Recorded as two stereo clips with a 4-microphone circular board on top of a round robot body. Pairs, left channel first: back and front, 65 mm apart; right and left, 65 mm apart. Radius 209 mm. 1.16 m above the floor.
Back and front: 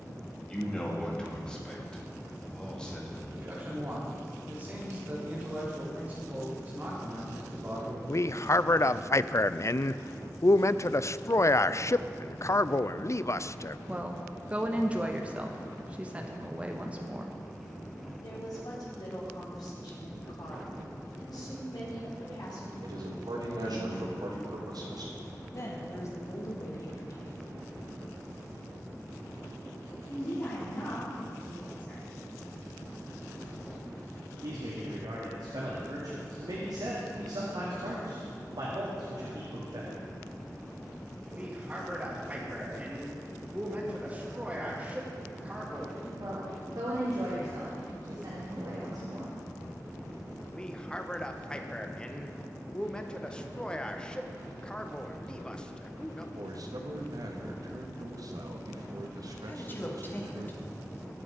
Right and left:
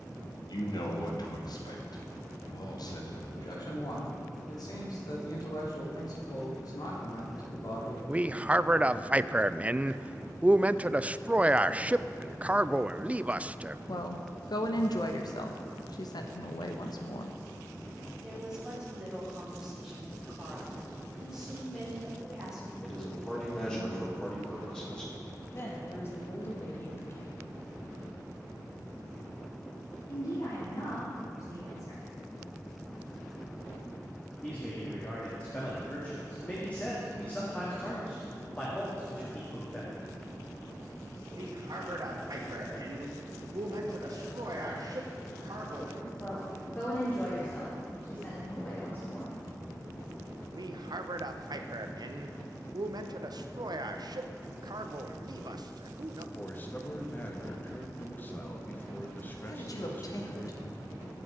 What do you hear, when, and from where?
0.5 s a man speaking: 100° right, 2.5 m
3.3 s a man speaking: 65° right, 3.5 m
8.1 s a man speaking: 155° left, 0.6 m
13.9 s a woman speaking: 70° right, 1.1 m
18.2 s a woman speaking: 170° left, 5.5 m
22.8 s a man speaking: 10° right, 3 m
25.5 s a woman speaking: 140° right, 2.5 m
30.1 s a woman speaking: 120° right, 4.5 m
34.4 s a man speaking: 15° right, 2 m
41.3 s a man speaking: 70° left, 1.9 m
46.2 s a woman speaking: 25° right, 2.5 m
50.5 s a man speaking: 105° left, 1.1 m
56.4 s a man speaking: 25° right, 1.5 m
59.5 s a woman speaking: 120° right, 2 m